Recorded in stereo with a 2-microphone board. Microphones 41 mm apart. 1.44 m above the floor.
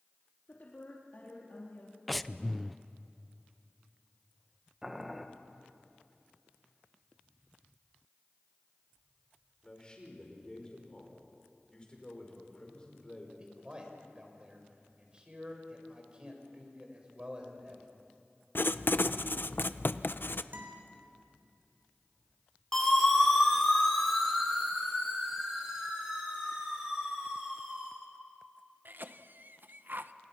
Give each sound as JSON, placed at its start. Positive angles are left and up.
{"t": 0.5, "sound": "a woman speaking", "side_deg": 55, "distance_m": 3.0}
{"t": 2.1, "sound": "breathing", "side_deg": 5, "distance_m": 0.5}
{"t": 4.8, "sound": "boiling", "side_deg": -10, "distance_m": 1.5}
{"t": 9.6, "sound": "a man speaking", "side_deg": 25, "distance_m": 5.5}
{"t": 13.4, "sound": "a man speaking", "side_deg": -25, "distance_m": 5.0}
{"t": 18.6, "sound": "writing", "side_deg": 60, "distance_m": 0.6}
{"t": 20.5, "sound": "a guitar", "side_deg": -65, "distance_m": 3.5}
{"t": 22.7, "sound": "a siren", "side_deg": 10, "distance_m": 6.0}
{"t": 28.9, "sound": "a cough", "side_deg": -60, "distance_m": 1.0}